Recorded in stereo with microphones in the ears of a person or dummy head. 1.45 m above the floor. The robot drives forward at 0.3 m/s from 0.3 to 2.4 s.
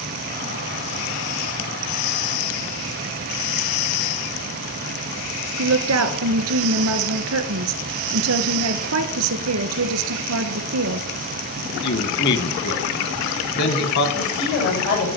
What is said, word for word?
He looked out from between the muslin curtains until he had quite disappeared to a distant part of the field. You needn't look. Then he caught me.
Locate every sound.
5.6 s a woman speaking: 70° right (ahead or behind), 1.3 m
11.8 s a man speaking: 55° left (ahead or behind), 1.6 m
14.2 s a woman speaking: 80° left, 6.5 m